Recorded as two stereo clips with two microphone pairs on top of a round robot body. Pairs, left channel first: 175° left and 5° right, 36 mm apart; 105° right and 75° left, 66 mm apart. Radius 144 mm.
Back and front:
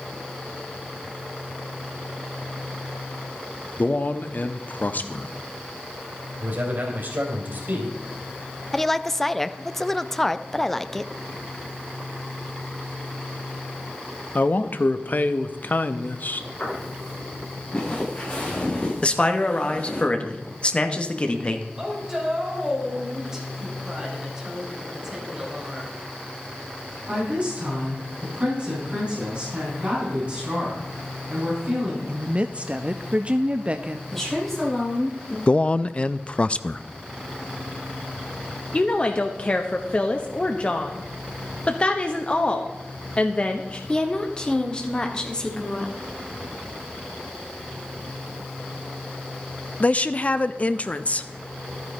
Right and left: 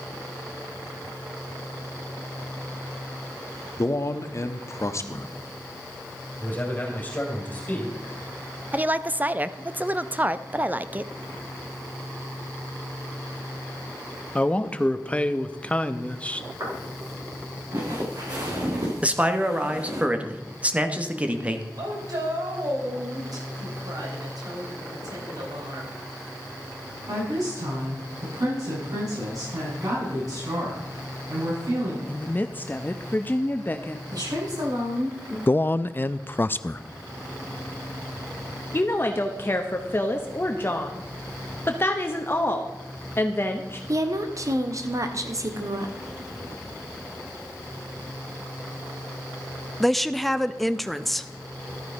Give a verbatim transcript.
Go on and prosper. He was evidently struggling to speak. How do you like the cider? It's a little tart, but I like it. I want to repay with kindness. The spider arrives hurriedly, snatches the giddy pate. Oh, don't! He cried in a tone of intended alarm. By this time, the prince and princess had got a good start, and were feeling in the midst of it Virginia Beckett. The shrimp's alone. Go on and prosper. You know I don't care for Phyllis or John, but that isn't all. And then he had not changed much as he grew up. They should have an entrance.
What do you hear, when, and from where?
3.8 s a man speaking: 150° right, 1.2 m
6.4 s a man speaking: 35° right, 3.5 m
8.7 s a woman speaking: 85° left, 0.7 m
14.3 s a man speaking: straight behind, 1.0 m
16.6 s footsteps: 105° left, 6.5 m; by 20.0 s 115° left, 3 m
19.0 s a man speaking: 125° left, 1.5 m
21.8 s a woman speaking: 65° left, 4 m
27.1 s a woman speaking: 50° left, 6 m
32.1 s a woman speaking: 45° right, 0.8 m
34.1 s a woman speaking: 90° left, 7.5 m
35.5 s a man speaking: 150° right, 0.6 m
38.7 s a woman speaking: 145° right, 1.2 m
43.9 s a woman speaking: 105° left, 1.6 m
49.8 s a woman speaking: 155° left, 0.8 m